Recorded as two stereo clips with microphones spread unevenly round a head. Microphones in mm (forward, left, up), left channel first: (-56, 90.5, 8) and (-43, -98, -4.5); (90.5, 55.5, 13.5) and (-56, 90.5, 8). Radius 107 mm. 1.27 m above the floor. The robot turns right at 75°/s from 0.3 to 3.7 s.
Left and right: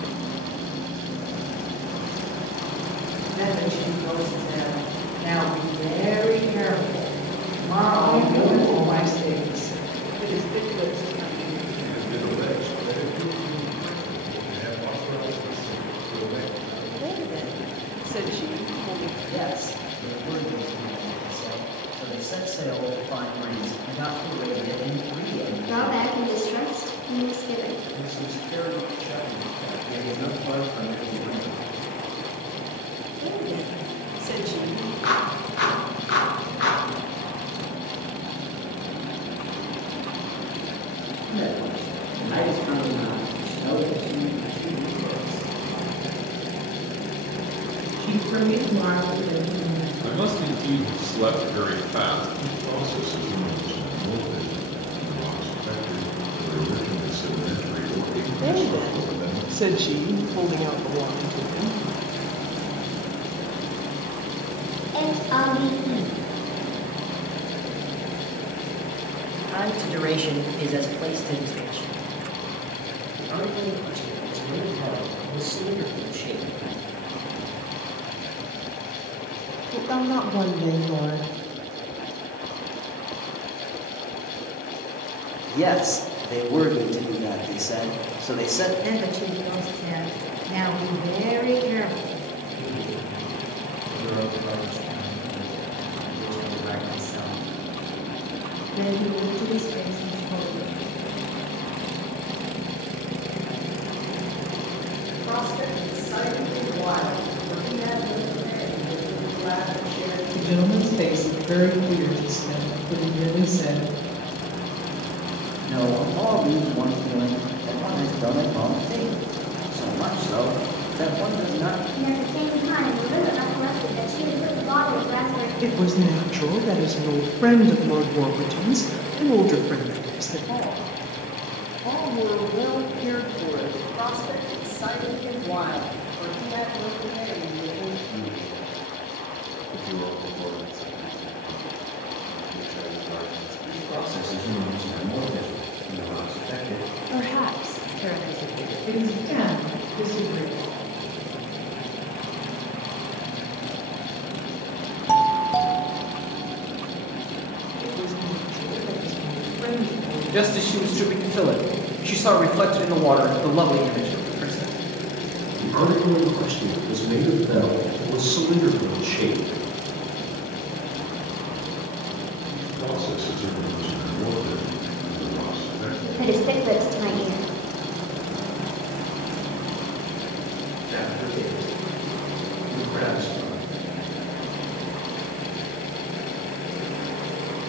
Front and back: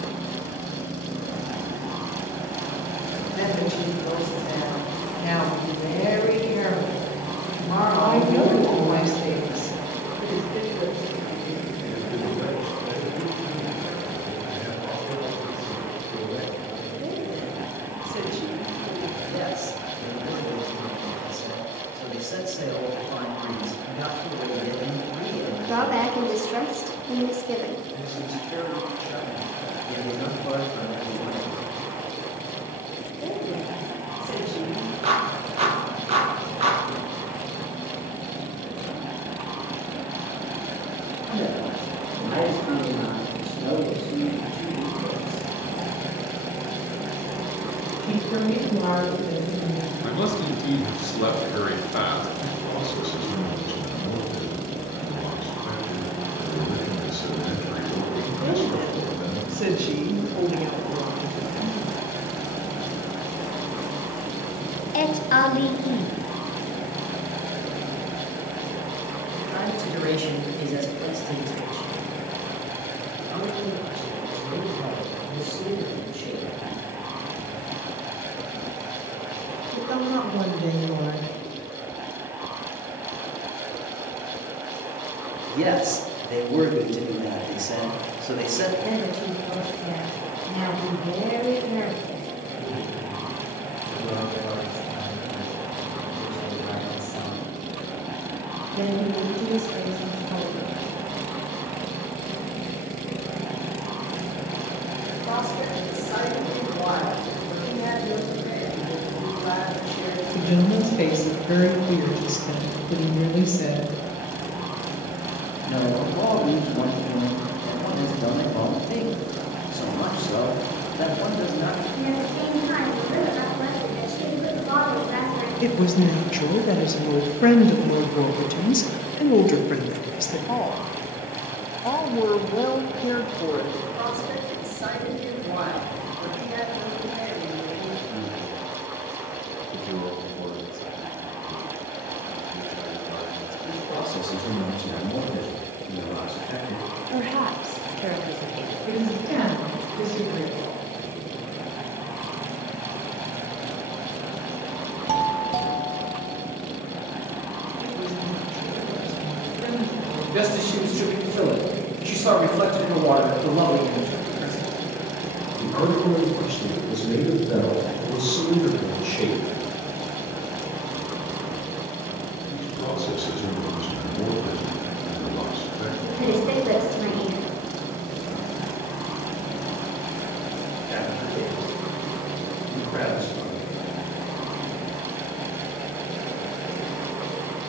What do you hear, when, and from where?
3.4 s a woman speaking: 15° right, 1.8 m; by 9.0 s 10° left, 1.8 m
8.0 s a woman speaking: 85° left, 1.9 m
10.0 s a woman speaking: 140° right, 1.3 m
11.8 s a man speaking: 110° right, 1.3 m
17.0 s a woman speaking: 165° right, 0.8 m
19.2 s a man speaking: 155° left, 2.5 m
25.7 s a woman speaking: 95° left, 0.9 m
27.9 s a man speaking: 70° left, 2.5 m
29.9 s a man speaking: 45° left, 1.2 m
33.2 s a woman speaking: 100° right, 1.0 m
35.0 s a clap: 120° left, 0.9 m
41.2 s a man speaking: 115° left, 1.5 m
48.0 s a woman speaking: 85° right, 1.4 m
50.0 s a man speaking: 25° right, 0.7 m
52.4 s a man speaking: 30° right, 1.2 m
58.4 s a woman speaking: 150° right, 0.7 m
65.0 s a woman speaking: 25° left, 0.6 m
69.5 s a man speaking: 170° right, 1.1 m
73.2 s a man speaking: 125° right, 1.1 m
79.7 s a woman speaking: 165° left, 0.7 m
85.5 s a man speaking: 170° left, 0.9 m
88.8 s a woman speaking: 125° right, 0.9 m
92.5 s a man speaking: 85° right, 1.6 m
98.7 s a woman speaking: 130° left, 0.7 m
105.1 s a woman speaking: 30° left, 2 m
110.3 s a woman speaking: 20° left, 0.8 m
115.7 s a man speaking: 15° right, 0.8 m
122.0 s a woman speaking: 150° left, 2.5 m
125.6 s a woman speaking: straight ahead, 0.6 m
130.5 s a woman speaking: 50° left, 0.6 m
133.8 s a woman speaking: 160° left, 1.2 m
138.1 s a man speaking: 135° left, 0.8 m
143.7 s a man speaking: 20° left, 1.1 m
147.1 s a woman speaking: 135° left, 0.6 m
148.9 s a woman speaking: 140° left, 1.3 m
155.1 s a doorbell: 170° left, 0.6 m
157.8 s a woman speaking: 170° left, 1.7 m
160.3 s a man speaking: straight behind, 0.8 m
165.6 s a man speaking: 95° right, 1.3 m
172.5 s a man speaking: 30° left, 1.0 m
176.0 s a woman speaking: 155° right, 1.2 m
180.9 s a man speaking: 70° left, 2.5 m